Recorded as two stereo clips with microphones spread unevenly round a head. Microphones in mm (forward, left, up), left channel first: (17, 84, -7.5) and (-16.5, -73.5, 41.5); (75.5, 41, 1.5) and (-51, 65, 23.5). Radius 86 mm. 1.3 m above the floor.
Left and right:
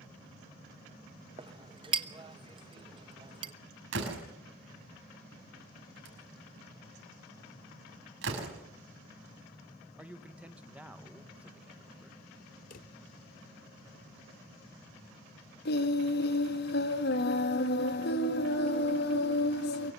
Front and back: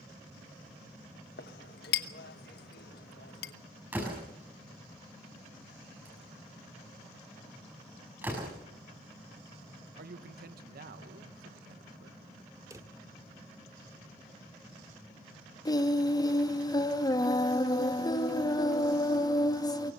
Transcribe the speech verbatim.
Are you content now? Be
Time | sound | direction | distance
1.4 | a clink | 45° right | 1.0 m
3.9 | a door slam | 110° right | 6 m
10.0 | a man speaking | 170° left | 1.6 m
12.7 | a drawer | 120° left | 1.2 m
15.7 | singing | 50° left | 1.7 m